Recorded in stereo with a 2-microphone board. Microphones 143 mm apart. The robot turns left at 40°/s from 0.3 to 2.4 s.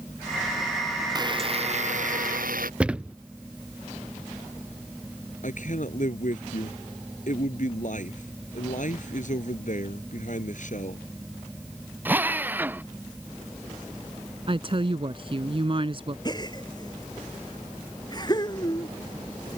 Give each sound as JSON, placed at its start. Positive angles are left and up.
{"t": 1.1, "sound": "a buzzer", "azimuth_deg": -30}
{"t": 2.8, "sound": "a thud", "side_deg": -10}
{"t": 5.4, "sound": "a man speaking", "side_deg": 65}
{"t": 12.1, "sound": "a drill", "side_deg": -10}
{"t": 14.5, "sound": "a woman speaking", "side_deg": -40}
{"t": 16.2, "sound": "a gasp", "side_deg": 30}